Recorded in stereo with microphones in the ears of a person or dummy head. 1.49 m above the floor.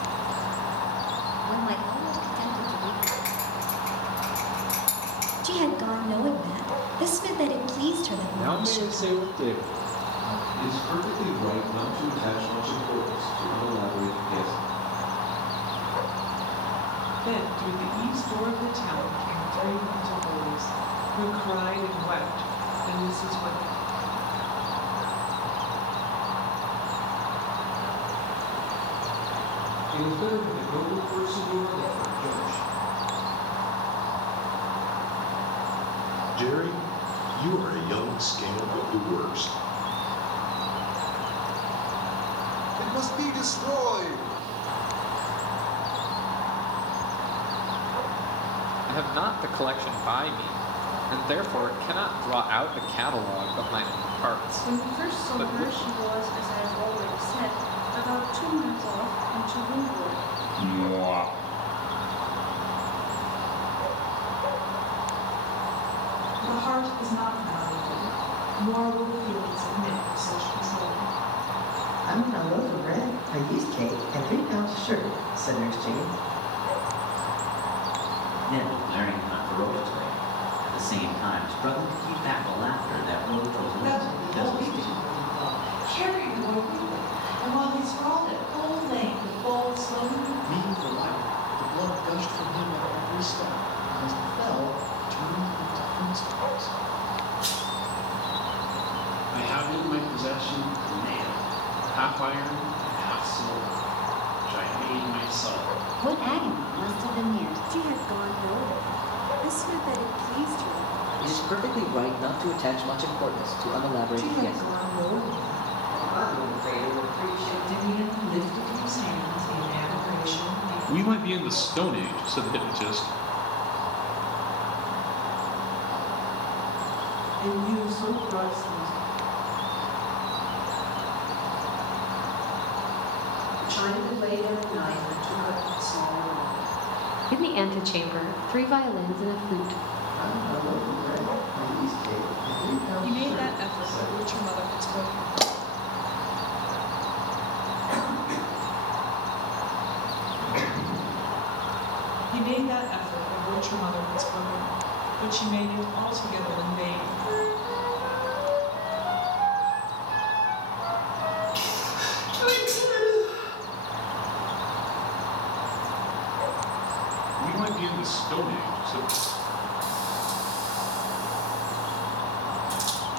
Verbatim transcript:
One might almost attempt to believe it. She had gone knowing that. This meant that it pleased her that now may I say what they It is perfectly right not to attach much importance to unelaborated guessing. Then, through the east door of the town came three little boys, who cried and wept, and this is what they It is better to go to the person you are never judged. Jerry, you are a young scamp of the worst. It must be destroyed. I have not the collection by me, and therefore cannot draw out the catalog of my own parts. When we first saw but her, she was, as I have already said, about two minutes off and to windward. Mwah. The heart is not valuable, nor will the feelings admit of such control. I'm on a loaf of bread, a yeast cake, and three pounds of sugar, said Nurse Jane. Ned was glaring at her ferociously, at the same time struggling to keep back the laughter that rose to his lips. That's what we carried the boy with him, and while he sprawled at full length, the ball slowly beating for life, the blood gushed from him at every step, and as he fell, turned into footsteps. I have in my possession a nail, half iron, half silver, which I made myself. What agony must have been theirs? She had gone nowhere. This meant that it pleased her. It is perfectly right not to attach much importance to unelaborated guessing. She had gone nowhere. I'm afraid of the preacher. Damien lifted his hands in adoration. We might be in the Stone Age, said the hypnotist. And you so priceless. China laid at night and took up the small room. In the antechamber, three violins and a flute. He made that effort of which her mother had spoken. He made that effort of which her mother had spoken, but she made it altogether in vain. In the Stone Age, so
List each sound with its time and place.
1.5 s a woman speaking: 65° left (ahead or behind), 1.1 m
3.0 s a bell: 80° left, 2 m
5.4 s a woman speaking: 45° right (ahead or behind), 1.0 m
8.3 s a man speaking: 25° right (ahead or behind), 0.6 m
10.6 s a man speaking: 20° left (ahead or behind), 4 m
17.2 s a woman speaking: 25° left (ahead or behind), 1.3 m
29.9 s a man speaking: 25° right (ahead or behind), 1.7 m
36.4 s a man speaking: 65° left (ahead or behind), 1.3 m
42.8 s a man speaking: 20° right (ahead or behind), 0.9 m
48.9 s a man speaking: 15° right (ahead or behind), 0.6 m
54.6 s a woman speaking: 10° right (ahead or behind), 0.9 m
60.6 s a man speaking: 15° left (ahead or behind), 1.0 m
66.4 s a woman speaking: 20° right (ahead or behind), 1.7 m
72.1 s a man speaking: 5° right (ahead or behind), 3.5 m
78.5 s a man speaking: 40° left (ahead or behind), 2.5 m
83.8 s a woman speaking: 5° left (ahead or behind), 3.5 m
90.5 s a man speaking: 55° left (ahead or behind), 2.0 m
97.4 s crushing: 15° right (ahead or behind), 3 m
99.3 s a man speaking: 15° left (ahead or behind), 1.3 m
106.0 s a woman speaking: 5° left (ahead or behind), 1.4 m
107.7 s a woman speaking: 50° right (ahead or behind), 0.6 m
111.2 s a man speaking: 25° left (ahead or behind), 0.9 m
114.2 s a woman speaking: 65° right (ahead or behind), 0.8 m
115.9 s a man speaking: 45° left (ahead or behind), 2.5 m
117.7 s a woman speaking: 60° left (ahead or behind), 2 m
120.9 s a man speaking: 5° left (ahead or behind), 0.7 m
127.4 s a woman speaking: 5° right (ahead or behind), 3 m
133.6 s a woman speaking: 70° left (ahead or behind), 2 m
137.3 s a woman speaking: 50° left (ahead or behind), 0.7 m
140.2 s a man speaking: 20° left (ahead or behind), 4 m
143.0 s a woman speaking: 5° left (ahead or behind), 1.3 m
145.4 s a pop: centre (ahead or behind), 1.0 m
147.9 s a cough: 5° right (ahead or behind), 4 m
152.3 s a woman speaking: 75° left (ahead or behind), 2.5 m
157.2 s a flute: 20° right (ahead or behind), 2 m
161.5 s a sneeze: 55° left (ahead or behind), 2.5 m
167.4 s a man speaking: 5° left (ahead or behind), 1.6 m
169.1 s a hiss: 15° right (ahead or behind), 1.0 m